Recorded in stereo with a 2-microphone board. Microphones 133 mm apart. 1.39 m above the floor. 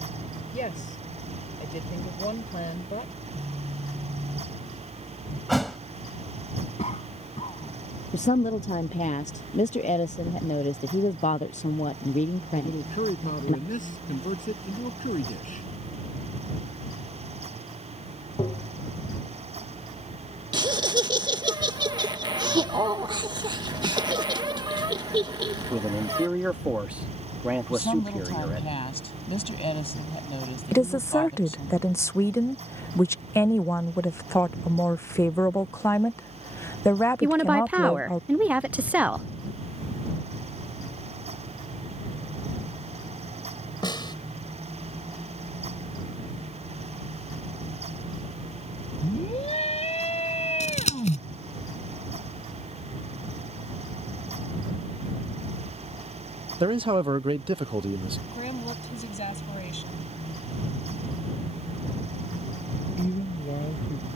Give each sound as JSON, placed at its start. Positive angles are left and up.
{"t": 0.5, "sound": "a woman speaking", "side_deg": 70}
{"t": 3.1, "sound": "a phone buzzing", "side_deg": -35}
{"t": 5.5, "sound": "a thud", "side_deg": 0}
{"t": 6.8, "sound": "a cough", "side_deg": 55}
{"t": 8.1, "sound": "a woman speaking", "side_deg": 65}
{"t": 12.6, "sound": "a man speaking", "side_deg": 75}
{"t": 18.4, "sound": "tapping", "side_deg": 45}
{"t": 20.5, "sound": "laughter", "side_deg": -35}
{"t": 25.7, "sound": "a man speaking", "side_deg": -10}
{"t": 27.7, "sound": "a woman speaking", "side_deg": 45}
{"t": 30.7, "sound": "a woman speaking", "side_deg": 20}
{"t": 37.2, "sound": "a woman speaking", "side_deg": -10}
{"t": 43.8, "sound": "a snare drum", "side_deg": 35}
{"t": 49.0, "sound": "a scream", "side_deg": 50}
{"t": 50.6, "sound": "scissors", "side_deg": 55}
{"t": 56.6, "sound": "a man speaking", "side_deg": -40}
{"t": 58.3, "sound": "a woman speaking", "side_deg": 55}
{"t": 62.7, "sound": "a man speaking", "side_deg": 80}